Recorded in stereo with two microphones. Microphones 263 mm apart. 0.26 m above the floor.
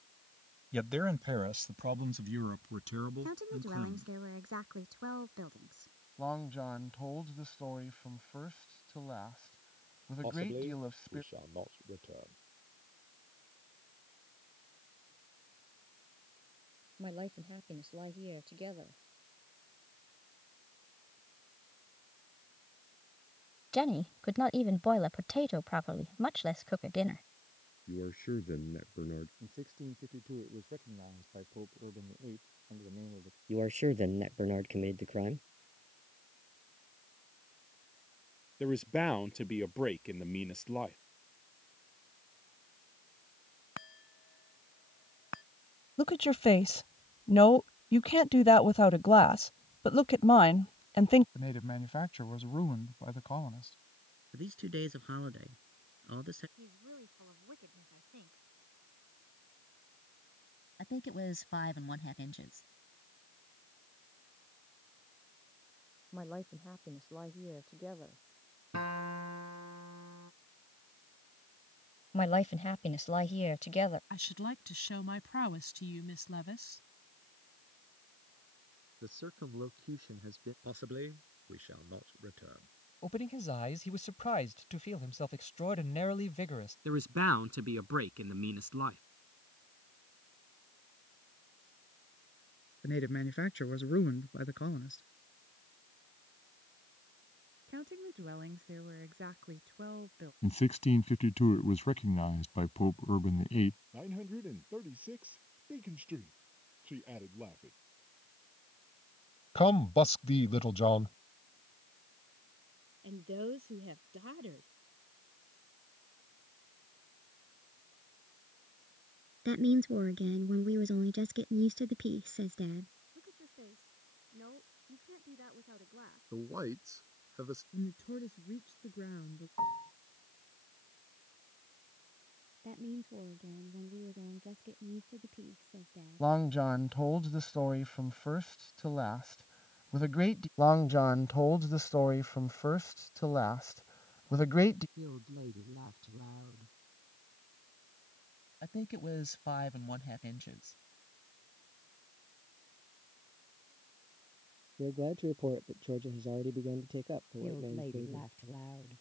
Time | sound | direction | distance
0.7 | a man speaking | 5° left (ahead or behind) | ?
3.2 | a woman speaking | 60° right (ahead or behind) | ?
6.2 | a man speaking | 5° left (ahead or behind) | ?
10.2 | a man speaking | 30° right (ahead or behind) | ?
17.0 | a woman speaking | 20° right (ahead or behind) | ?
23.7 | a woman speaking | centre (ahead or behind) | ?
27.9 | a man speaking | 30° left (ahead or behind) | ?
29.4 | a man speaking | 30° right (ahead or behind) | ?
33.5 | a man speaking | 25° right (ahead or behind) | ?
38.6 | a man speaking | centre (ahead or behind) | ?
43.8 | a chime | 50° left (ahead or behind) | ?
46.0 | a woman speaking | 20° left (ahead or behind) | ?
51.4 | a man speaking | 20° left (ahead or behind) | ?
54.3 | a man speaking | 50° right (ahead or behind) | ?
56.6 | a woman speaking | 75° right (ahead or behind) | ?
60.8 | a woman speaking | 45° left (ahead or behind) | ?
66.1 | a woman speaking | centre (ahead or behind) | ?
68.7 | a guitar | 75° right (ahead or behind) | ?
72.1 | a woman speaking | 25° left (ahead or behind) | ?
74.1 | a woman speaking | 50° left (ahead or behind) | ?
79.0 | a man speaking | 65° right (ahead or behind) | ?
80.6 | a man speaking | 55° right (ahead or behind) | ?
83.0 | a man speaking | 25° left (ahead or behind) | ?
86.8 | a man speaking | 60° right (ahead or behind) | ?
92.8 | a man speaking | 45° left (ahead or behind) | ?
97.7 | a woman speaking | 45° right (ahead or behind) | ?
100.4 | a man speaking | 25° left (ahead or behind) | ?
103.9 | a man speaking | 5° right (ahead or behind) | ?
109.5 | a man speaking | 20° left (ahead or behind) | ?
113.0 | a woman speaking | 50° right (ahead or behind) | ?
119.5 | a woman speaking | 45° right (ahead or behind) | ?
123.2 | a woman speaking | 50° right (ahead or behind) | ?
126.3 | a man speaking | 10° right (ahead or behind) | ?
127.7 | a woman speaking | 40° left (ahead or behind) | ?
129.6 | a piano | 80° right | ?
132.6 | a woman speaking | 30° right (ahead or behind) | ?
136.2 | a man speaking | centre (ahead or behind) | ?
140.6 | a man speaking | 10° left (ahead or behind) | ?
145.0 | a woman speaking | 70° right (ahead or behind) | ?
148.6 | a woman speaking | 35° left (ahead or behind) | ?
154.8 | a man speaking | 15° right (ahead or behind) | ?
157.4 | a woman speaking | 5° left (ahead or behind) | ?